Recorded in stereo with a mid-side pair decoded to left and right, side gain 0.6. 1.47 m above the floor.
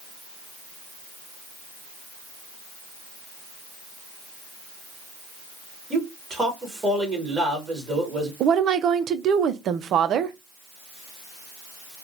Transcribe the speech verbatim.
You talk of falling in love as though it was... What am I going to do with them, Father?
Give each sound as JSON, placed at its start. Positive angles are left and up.
{"t": 5.9, "sound": "a man speaking", "azimuth_deg": -20, "distance_m": 2.5}
{"t": 8.4, "sound": "a woman speaking", "azimuth_deg": -55, "distance_m": 0.5}